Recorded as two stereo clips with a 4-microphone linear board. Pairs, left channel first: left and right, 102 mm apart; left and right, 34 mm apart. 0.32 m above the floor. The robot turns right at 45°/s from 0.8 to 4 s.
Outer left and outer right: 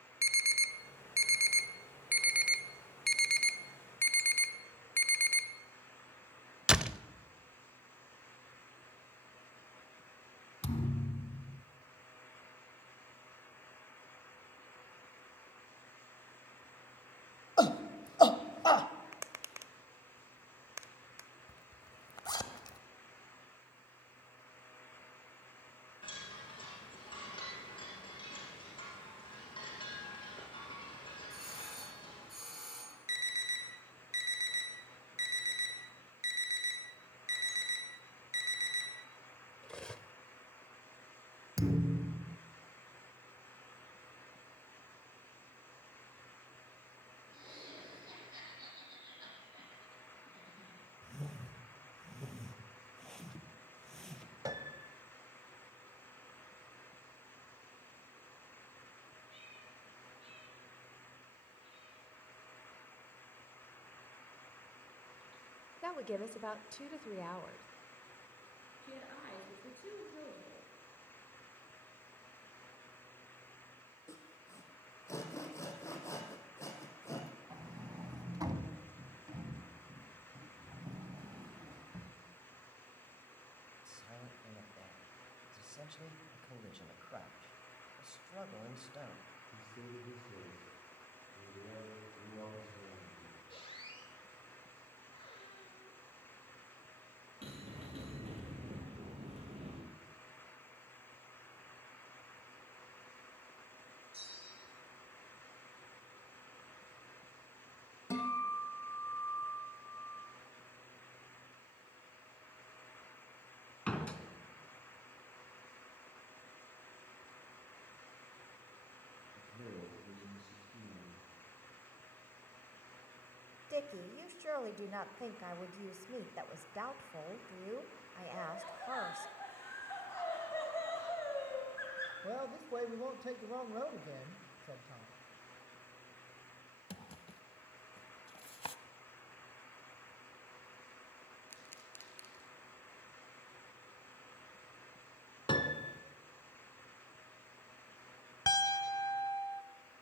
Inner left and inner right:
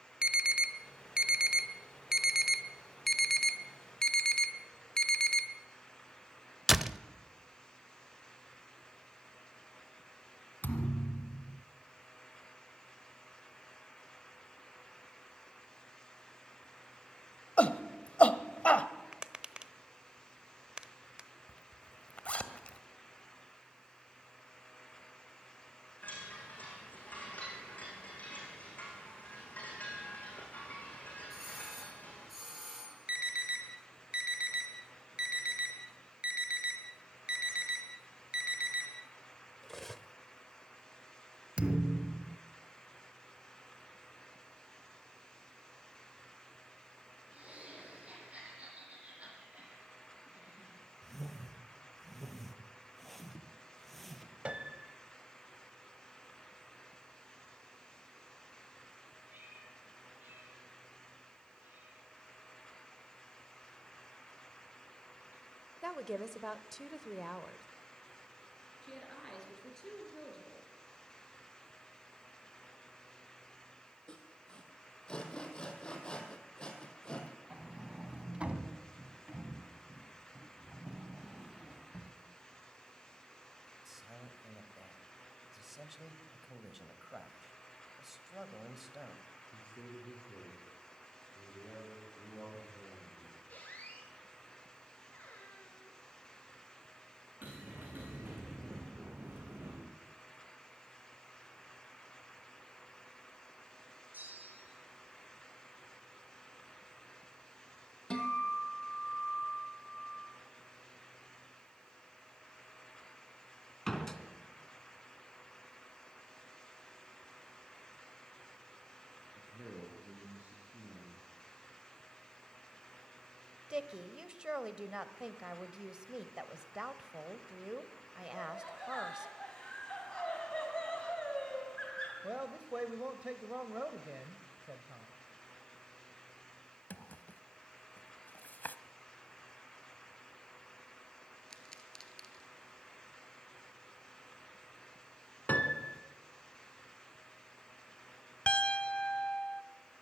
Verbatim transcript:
That would give us about two to three hours. She had eyes which were too intelligible. Silent thing at that. It's essentially a collision, a crash, a struggle in stone. Dickie, you surely do not think I would use meat that was doubtful, do you? I asked first. Well, this way we won't take the wrong road again, said Tom.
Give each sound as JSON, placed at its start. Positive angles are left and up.
{"t": 0.2, "sound": "an alarm", "side_deg": -30, "distance_m": 1.4}
{"t": 6.7, "sound": "a door slam", "side_deg": -10, "distance_m": 0.6}
{"t": 10.6, "sound": "a thud", "side_deg": 75, "distance_m": 1.1}
{"t": 17.6, "sound": "a shout", "side_deg": 40, "distance_m": 1.1}
{"t": 19.1, "sound": "tapping", "side_deg": -30, "distance_m": 0.9}
{"t": 21.5, "sound": "a zipper", "side_deg": 40, "distance_m": 1.6}
{"t": 26.0, "sound": "a chime", "side_deg": 50, "distance_m": 7.5}
{"t": 31.3, "sound": "a doorbell", "side_deg": -5, "distance_m": 10.0}
{"t": 33.1, "sound": "an alarm", "side_deg": -35, "distance_m": 3.5}
{"t": 39.6, "sound": "cutlery clinking", "side_deg": 5, "distance_m": 0.7}
{"t": 41.6, "sound": "a thud", "side_deg": -35, "distance_m": 0.9}
{"t": 47.3, "sound": "laughter", "side_deg": -35, "distance_m": 8.5}
{"t": 51.0, "sound": "a whoosh", "side_deg": 5, "distance_m": 2.0}
{"t": 54.5, "sound": "a piano", "side_deg": -35, "distance_m": 1.3}
{"t": 59.3, "sound": "a cat meowing", "side_deg": -75, "distance_m": 4.5}
{"t": 65.8, "sound": "a woman speaking", "side_deg": 10, "distance_m": 0.8}
{"t": 68.8, "sound": "a woman speaking", "side_deg": 15, "distance_m": 5.0}
{"t": 74.1, "sound": "sawing", "side_deg": 30, "distance_m": 2.5}
{"t": 77.5, "sound": "a sliding door", "side_deg": -35, "distance_m": 2.0}
{"t": 83.8, "sound": "a man speaking", "side_deg": -10, "distance_m": 2.0}
{"t": 89.5, "sound": "a man speaking", "side_deg": 35, "distance_m": 7.0}
{"t": 93.5, "sound": "a squeak", "side_deg": 50, "distance_m": 5.5}
{"t": 97.4, "sound": "a bell", "side_deg": -70, "distance_m": 6.0}
{"t": 104.1, "sound": "a bell", "side_deg": -70, "distance_m": 6.5}
{"t": 108.1, "sound": "a guitar", "side_deg": 30, "distance_m": 3.0}
{"t": 113.9, "sound": "a door slam", "side_deg": 10, "distance_m": 2.0}
{"t": 119.4, "sound": "a man speaking", "side_deg": -50, "distance_m": 4.0}
{"t": 123.7, "sound": "a woman speaking", "side_deg": -25, "distance_m": 1.2}
{"t": 128.3, "sound": "laughter", "side_deg": 25, "distance_m": 3.0}
{"t": 132.2, "sound": "a man speaking", "side_deg": -40, "distance_m": 1.2}
{"t": 136.9, "sound": "a drawer", "side_deg": 65, "distance_m": 0.9}
{"t": 141.5, "sound": "a pop", "side_deg": 20, "distance_m": 2.0}
{"t": 145.5, "sound": "a piano", "side_deg": 55, "distance_m": 1.7}
{"t": 148.5, "sound": "a piano", "side_deg": 35, "distance_m": 0.8}